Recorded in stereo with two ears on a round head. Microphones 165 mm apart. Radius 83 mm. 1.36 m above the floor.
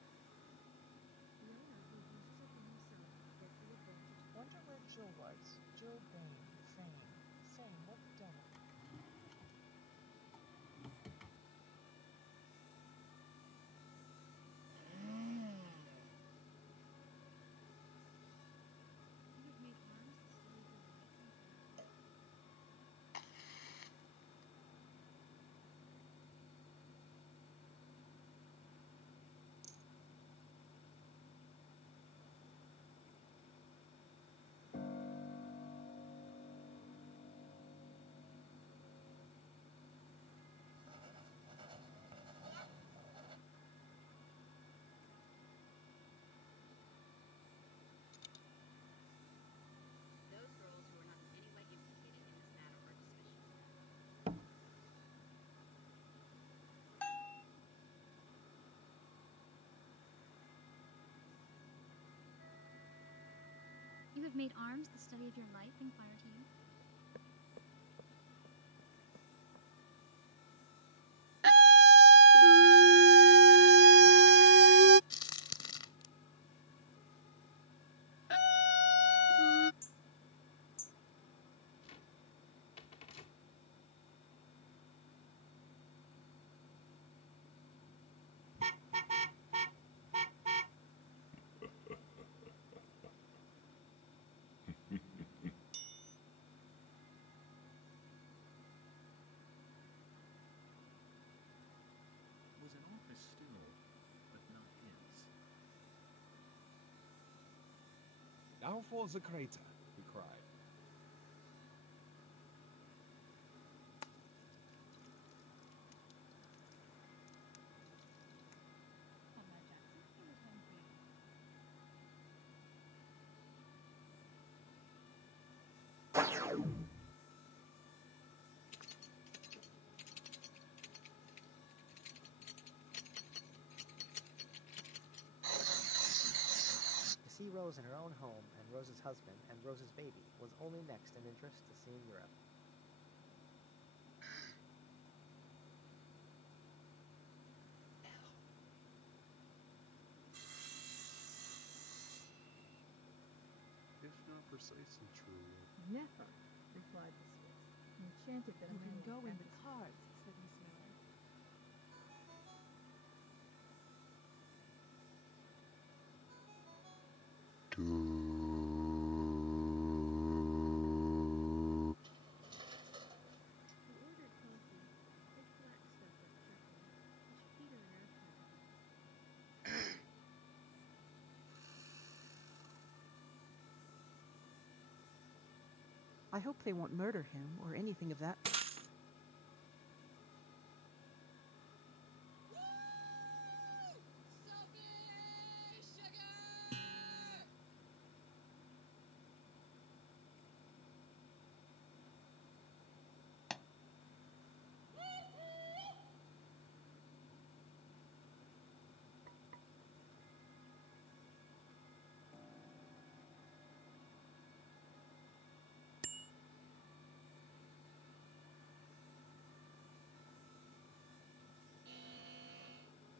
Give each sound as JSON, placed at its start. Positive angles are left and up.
{"t": 1.4, "sound": "a woman speaking", "side_deg": -60}
{"t": 4.3, "sound": "a woman speaking", "side_deg": -20}
{"t": 8.5, "sound": "a drawer", "side_deg": 0}
{"t": 14.7, "sound": "a blender", "side_deg": -45}
{"t": 19.4, "sound": "a woman speaking", "side_deg": -45}
{"t": 21.8, "sound": "a cowbell", "side_deg": -60}
{"t": 23.1, "sound": "a crack", "side_deg": 65}
{"t": 29.6, "sound": "a rattle", "side_deg": -40}
{"t": 34.7, "sound": "a piano", "side_deg": 50}
{"t": 40.8, "sound": "writing", "side_deg": -30}
{"t": 42.4, "sound": "a child speaking", "side_deg": -80}
{"t": 48.1, "sound": "a dropped coin", "side_deg": 20}
{"t": 50.3, "sound": "a woman speaking", "side_deg": 65}
{"t": 54.3, "sound": "a door slam", "side_deg": -35}
{"t": 57.0, "sound": "a bell", "side_deg": 10}
{"t": 62.4, "sound": "a flute", "side_deg": -60}
{"t": 64.2, "sound": "a woman speaking", "side_deg": -85}
{"t": 66.8, "sound": "knocking", "side_deg": -80}
{"t": 71.4, "sound": "a scream", "side_deg": -60}
{"t": 75.1, "sound": "a crack", "side_deg": 25}
{"t": 78.3, "sound": "a scream", "side_deg": 65}
{"t": 79.8, "sound": "hammering", "side_deg": 15}
{"t": 81.8, "sound": "a cupboard door", "side_deg": 35}
{"t": 88.5, "sound": "a car horn", "side_deg": -40}
{"t": 91.3, "sound": "laughter", "side_deg": 45}
{"t": 95.7, "sound": "a chime", "side_deg": -40}
{"t": 102.6, "sound": "a man speaking", "side_deg": -80}
{"t": 108.6, "sound": "a man speaking", "side_deg": -35}
{"t": 114.0, "sound": "frying", "side_deg": 35}
{"t": 119.3, "sound": "a woman speaking", "side_deg": -40}
{"t": 126.1, "sound": "a whoosh", "side_deg": -15}
{"t": 128.7, "sound": "keys jangling", "side_deg": 45}
{"t": 135.4, "sound": "writing", "side_deg": -85}
{"t": 137.2, "sound": "a man speaking", "side_deg": -20}
{"t": 144.2, "sound": "a cough", "side_deg": -70}
{"t": 148.0, "sound": "whispering", "side_deg": 35}
{"t": 150.3, "sound": "sawing", "side_deg": -60}
{"t": 154.0, "sound": "a man speaking", "side_deg": -85}
{"t": 155.8, "sound": "a woman speaking", "side_deg": -65}
{"t": 158.7, "sound": "a woman speaking", "side_deg": 30}
{"t": 161.9, "sound": "a ringtone", "side_deg": -35}
{"t": 167.7, "sound": "singing", "side_deg": 5}
{"t": 172.0, "sound": "cutlery clinking", "side_deg": -30}
{"t": 173.9, "sound": "a woman speaking", "side_deg": -45}
{"t": 179.6, "sound": "a cough", "side_deg": -50}
{"t": 181.4, "sound": "sawing", "side_deg": -20}
{"t": 186.3, "sound": "a woman speaking", "side_deg": -15}
{"t": 188.4, "sound": "breaking glass", "side_deg": -35}
{"t": 192.5, "sound": "a shout", "side_deg": -65}
{"t": 196.7, "sound": "a guitar", "side_deg": -35}
{"t": 203.5, "sound": "a pop", "side_deg": 0}
{"t": 204.9, "sound": "a scream", "side_deg": -30}
{"t": 209.3, "sound": "frying", "side_deg": -55}
{"t": 212.3, "sound": "a piano", "side_deg": 0}
{"t": 216.0, "sound": "a bicycle bell", "side_deg": -50}
{"t": 221.8, "sound": "a buzzer", "side_deg": -65}